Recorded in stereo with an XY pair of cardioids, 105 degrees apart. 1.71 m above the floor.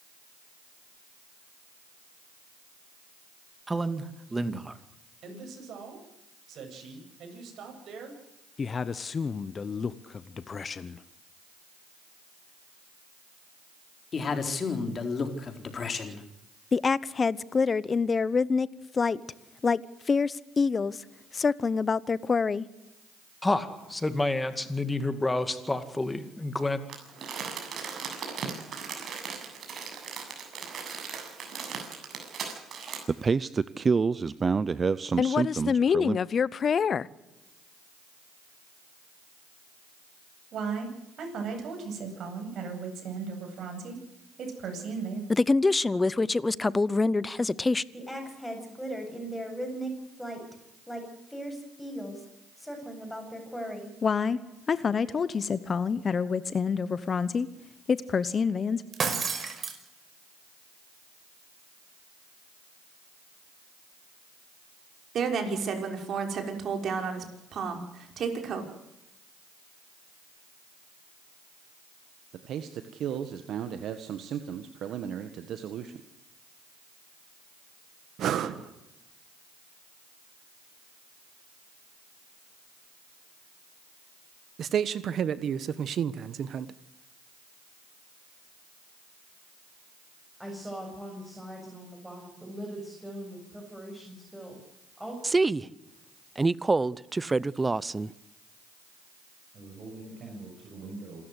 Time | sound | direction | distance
3.7 | a man speaking | 15° right | 2 m
5.2 | a man speaking | 60° right | 9.5 m
8.6 | a man speaking | 35° left | 1.0 m
14.1 | a man speaking | 40° left | 4 m
16.7 | a woman speaking | 35° left | 0.8 m
23.4 | a man speaking | 15° left | 2 m
26.9 | crumpling | 55° right | 7.5 m
33.1 | a man speaking | 30° right | 0.6 m
35.2 | a woman speaking | 45° left | 0.6 m
40.5 | a woman speaking | 55° right | 9.5 m
45.3 | a woman speaking | 20° left | 0.7 m
47.9 | a woman speaking | 5° left | 8.5 m
54.0 | a woman speaking | 40° left | 0.9 m
58.9 | breaking glass | 40° right | 5.5 m
65.2 | a woman speaking | 55° right | 5.5 m
72.3 | a man speaking | 65° right | 1.7 m
78.2 | breathing | 65° right | 1.7 m
84.6 | a man speaking | 55° right | 1.2 m
90.4 | a woman speaking | 5° right | 7 m
95.2 | a woman speaking | 15° right | 0.7 m
99.5 | a man speaking | 50° right | 7 m